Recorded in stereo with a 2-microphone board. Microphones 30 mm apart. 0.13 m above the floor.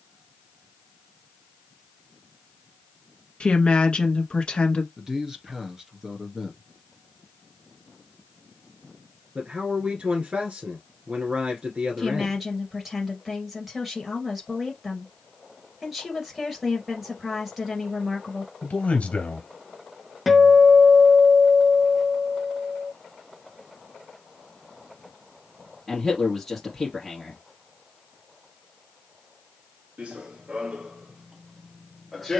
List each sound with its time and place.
3.4 s a woman speaking: 35° left (ahead or behind), 1.3 m
5.0 s a man speaking: 20° right (ahead or behind), 1.6 m
9.3 s a man speaking: 40° right (ahead or behind), 1.6 m
12.0 s a woman speaking: 5° right (ahead or behind), 2.5 m
18.6 s a man speaking: 45° left (ahead or behind), 1.9 m
20.3 s a guitar: 5° right (ahead or behind), 0.7 m
25.9 s a man speaking: 5° left (ahead or behind), 2.0 m
30.0 s running footsteps: 50° right (ahead or behind), 1.2 m; by 32.4 s 5° left (ahead or behind), 1.3 m